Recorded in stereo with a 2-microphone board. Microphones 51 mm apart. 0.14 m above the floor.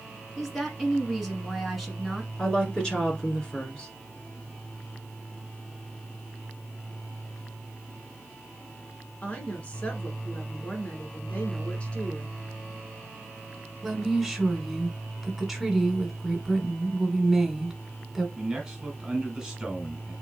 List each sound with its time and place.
0.4 s a woman speaking: centre (ahead or behind), 1.2 m
2.4 s a woman speaking: 15° left (ahead or behind), 1.9 m
9.2 s a woman speaking: 25° left (ahead or behind), 1.4 m
13.8 s a woman speaking: centre (ahead or behind), 1.2 m
18.4 s a man speaking: 15° right (ahead or behind), 1.7 m